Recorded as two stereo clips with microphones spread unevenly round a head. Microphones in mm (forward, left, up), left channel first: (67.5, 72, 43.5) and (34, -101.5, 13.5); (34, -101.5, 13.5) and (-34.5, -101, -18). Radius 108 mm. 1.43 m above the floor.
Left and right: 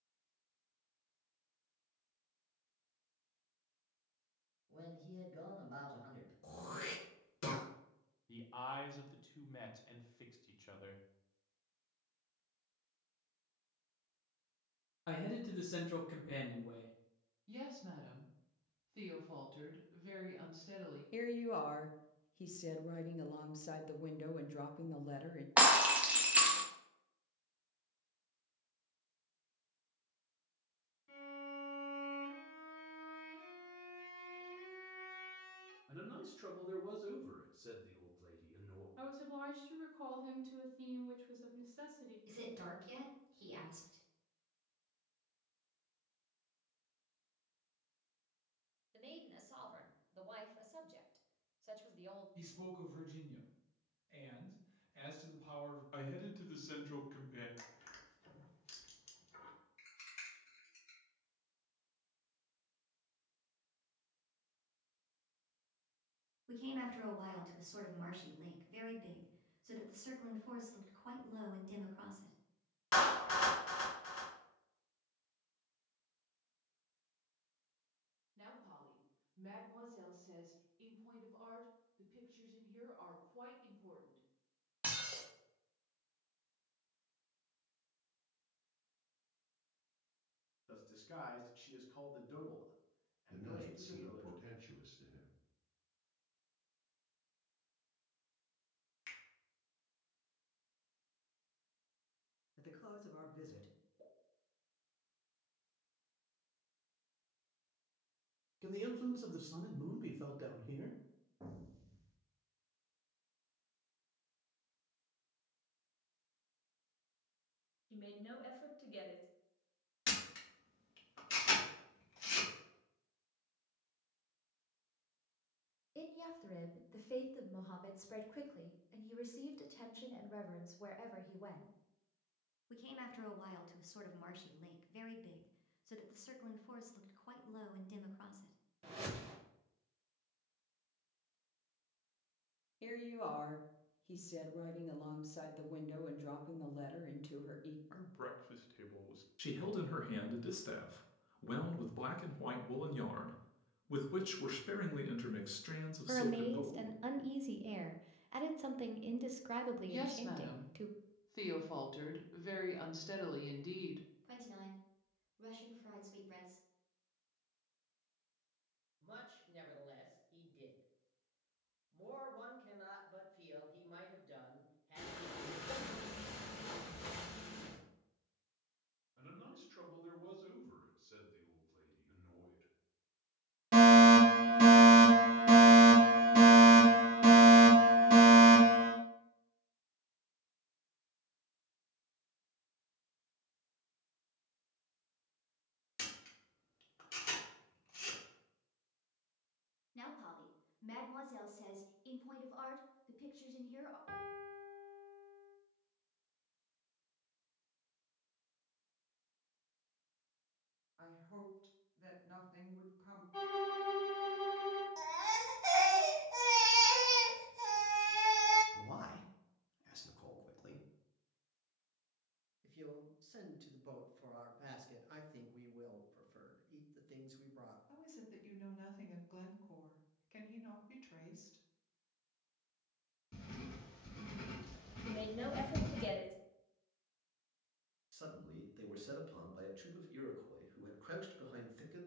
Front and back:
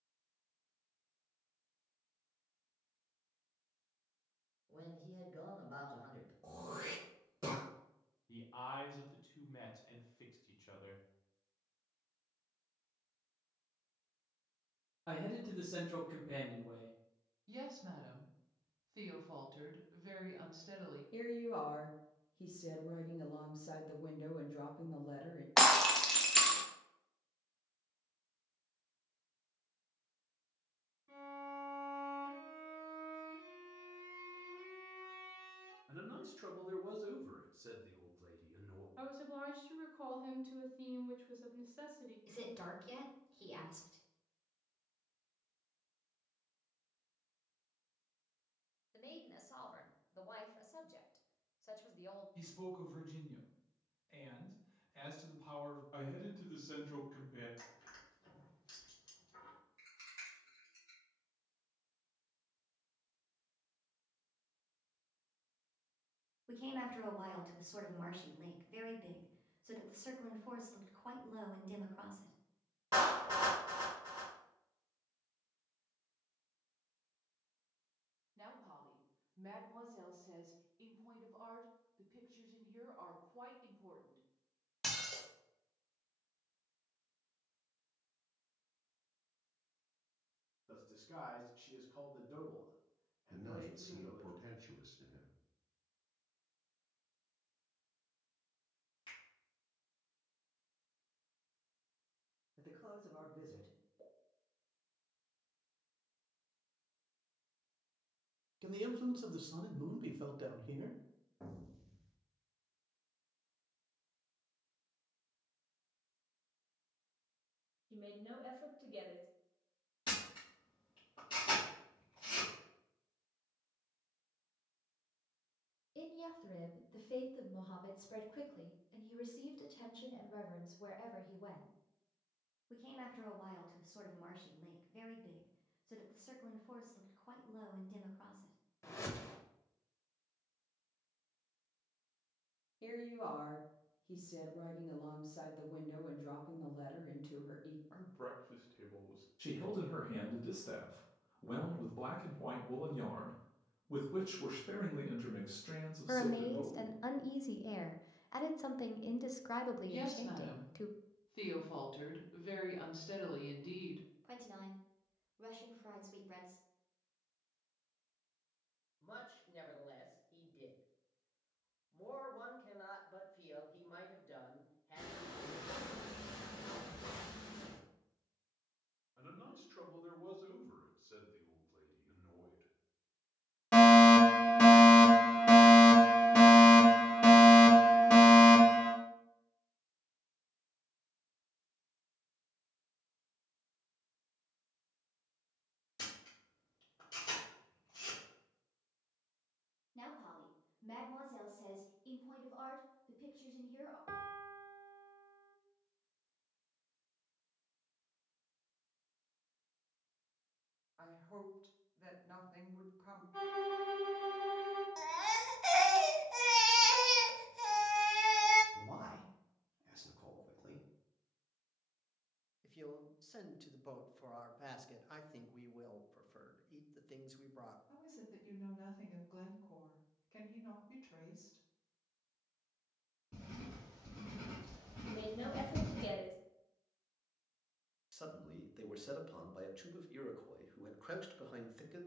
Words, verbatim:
When he had gone about a hundred The eyes of the two met and fixed each other. I headed to the central companionway. "Yes, madam," Theo faltered, very unsteadily. "Here you are," he said, riding alongside the window and dropping the letter in. And a nice trouble there was over it, said the old lady, annoyed. I was obliged to recall him to a theme which was of necessity. "Is it dark yet?" he asked. "The maiden a sovereign, the wife a subject. Such was the old..." He spoke of Virginia. And, as to the power of... I headed to the central companion... We came after a while to a sort of marshy lake, very big, so that the circling forest looked quite low and dim across it. "Now, Polly, Mademoiselle says, in point of art, the pictures in here are quite important." Thus disguised, she is called the Dodola. The knight seemed portentous to him. At the close of our visit, can the influence of the sun and moon be felt down here? He made no effort to get it. In Yathrib, the faith of Muhammad spread quickly, and he received attention and reverence wherever he went. We came after a while to a sort of marshy lake, very big, so that the circling forest looked quite low and dim across it. Here you are, he said, riding alongside the window and dropping the letter into her eager... Our breakfast table was... She held in her hand a distaff, wound with black and white woolen yarn, with which were sparingly intermixed strands of silk and gold. Her amazed and uneasy air added something indescribably yes, enchanting madam. to... Theo faltered, very unsteadily indeed. Twenty-nine. Russian fried sweetbreads. Much, nevertheless, he did. More one cannot but feel he might have done had he... And a nice trouble there was over it, said the old lady, annoyed. Now, Polly, Mademoiselle says, in point of art, the pictures in here are... I hoped that nothing would come... Why? asked Nicole quickly. If you'll send to the boat for our basket, I think we will prefer to eat the things we brought. How is it that you know nothing of Glencore? Can he not be traced? He made no effort to get it. Suddenly, they were set upon by a troop of Iroquois who had crouched behind thickets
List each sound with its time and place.
4.7 s a man speaking: 110° right, 1.6 m
6.4 s throat clearing: 110° left, 1.0 m
8.3 s a man speaking: 15° left, 0.7 m
15.1 s a man speaking: 100° left, 0.6 m
17.5 s a woman speaking: 165° right, 0.9 m
21.1 s a woman speaking: 30° left, 0.5 m
25.6 s breaking glass: 5° right, 0.5 m
31.1 s a violin: 105° left, 1.7 m
35.9 s a man speaking: 160° right, 0.7 m
39.0 s a woman speaking: 110° right, 1.5 m
42.3 s a woman speaking: 85° right, 1.7 m
48.9 s a woman speaking: 45° right, 0.9 m
52.4 s a man speaking: 85° right, 1.7 m
55.9 s a man speaking: 50° left, 1.1 m
57.6 s crushing: 25° left, 0.9 m
59.8 s a rattle: 105° left, 1.3 m
66.5 s a woman speaking: 115° right, 1.6 m
72.9 s a clap: 100° left, 1.1 m
78.4 s a woman speaking: 130° right, 1.1 m
84.8 s dishes clattering: 10° right, 0.5 m
90.7 s a man speaking: 105° left, 1.3 m
93.3 s a man speaking: 150° right, 1.1 m
99.1 s a finger snap: 60° left, 1.2 m
102.6 s a woman speaking: 105° left, 0.7 m
104.0 s a pop: 145° right, 1.6 m
108.6 s a man speaking: straight behind, 0.6 m
111.4 s an explosion: 30° right, 0.6 m
117.9 s a woman speaking: 120° left, 1.0 m
120.1 s a camera shutter: 65° left, 1.2 m
126.0 s a woman speaking: 5° left, 0.9 m
132.7 s a woman speaking: 85° left, 0.5 m
138.8 s a whoosh: 40° right, 0.9 m
142.8 s a woman speaking: 25° left, 0.7 m
147.9 s a man speaking: 75° left, 0.6 m
149.4 s a man speaking: 75° left, 0.7 m
156.1 s a woman speaking: 45° right, 0.5 m
159.9 s a woman speaking: 5° left, 0.7 m
164.2 s a woman speaking: 120° right, 1.4 m
169.0 s a man speaking: 75° right, 1.2 m
174.9 s breathing: 25° left, 1.0 m
179.2 s a man speaking: 125° right, 1.5 m
183.7 s a fire alarm: 85° right, 1.4 m
196.0 s a camera shutter: 45° left, 1.2 m
199.9 s a woman speaking: 50° left, 1.0 m
204.1 s a piano: 125° right, 0.5 m
211.0 s a woman speaking: 105° right, 1.6 m
213.3 s a violin: 25° left, 1.5 m
215.0 s a baby crying: 30° right, 0.5 m
218.7 s a man speaking: 105° left, 0.6 m
222.6 s a man speaking: 95° right, 0.7 m
227.9 s a woman speaking: 40° left, 0.9 m
233.3 s writing: 85° left, 1.4 m
235.1 s a woman speaking: straight ahead, 1.0 m
238.1 s a man speaking: 100° right, 1.0 m